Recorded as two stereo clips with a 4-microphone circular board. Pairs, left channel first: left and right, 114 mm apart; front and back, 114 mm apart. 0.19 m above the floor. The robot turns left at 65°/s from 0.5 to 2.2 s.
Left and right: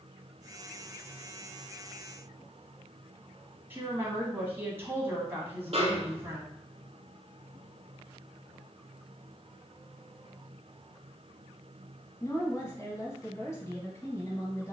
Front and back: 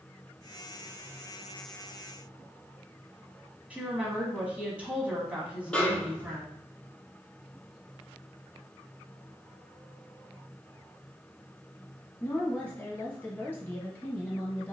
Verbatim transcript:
She remembered what he had told her about his lady friend. Nor was there less diversity of opinion among the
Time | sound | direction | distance
3.7 | a woman speaking | 120° right | 1.1 m
5.7 | a snare drum | 80° right | 0.9 m
12.2 | a woman speaking | 55° left | 1.3 m